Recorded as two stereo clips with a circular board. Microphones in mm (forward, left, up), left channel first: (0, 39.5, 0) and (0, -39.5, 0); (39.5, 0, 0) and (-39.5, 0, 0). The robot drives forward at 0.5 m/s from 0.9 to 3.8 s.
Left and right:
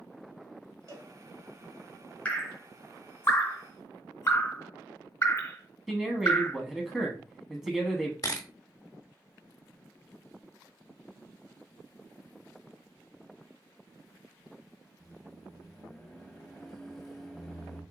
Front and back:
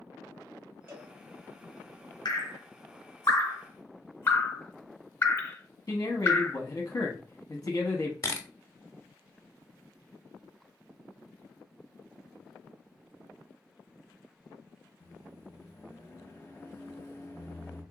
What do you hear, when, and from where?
0.9 s a cowbell: 130° right, 1.4 m; by 1.1 s 135° right, 1.4 m
2.2 s dripping: 20° left, 1.3 m; by 6.6 s 50° left, 0.7 m
5.9 s a man speaking: straight ahead, 0.7 m
8.2 s a camera shutter: 50° left, 0.6 m
15.0 s a microwave: 10° left, 0.7 m